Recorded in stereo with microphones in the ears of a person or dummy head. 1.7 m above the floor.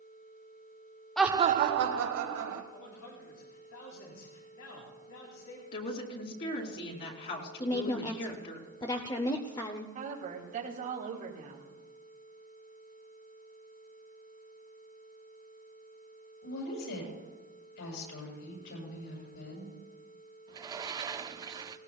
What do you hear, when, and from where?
1.2 s laughter: centre (ahead or behind), 0.7 m; by 2.6 s 85° right, 1.7 m
2.7 s a man speaking: 75° left (ahead or behind), 3.5 m
5.7 s a woman speaking: 55° left (ahead or behind), 3 m
7.6 s a woman speaking: 20° left (ahead or behind), 0.6 m
9.9 s a woman speaking: 45° right (ahead or behind), 2.5 m
16.4 s a woman speaking: 70° left (ahead or behind), 8.5 m
20.5 s a sliding door: 20° right (ahead or behind), 0.5 m